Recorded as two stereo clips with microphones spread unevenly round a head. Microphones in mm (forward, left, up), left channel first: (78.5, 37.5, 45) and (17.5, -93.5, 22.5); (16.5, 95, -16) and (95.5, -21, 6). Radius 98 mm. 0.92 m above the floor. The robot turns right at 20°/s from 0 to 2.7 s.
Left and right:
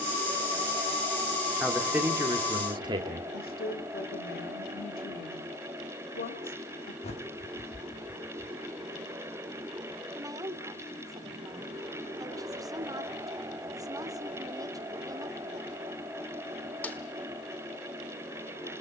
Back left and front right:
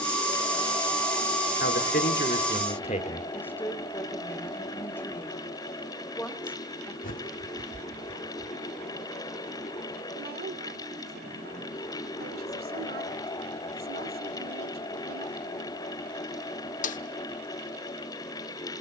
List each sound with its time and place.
1.6 s a man speaking: 160° left, 3 m; by 3.2 s straight behind, 3 m
3.3 s a woman speaking: 50° left, 2.5 m
7.0 s a bird: 120° left, 3 m
10.2 s a woman speaking: 50° right, 3.5 m
16.8 s a snare drum: 135° left, 0.7 m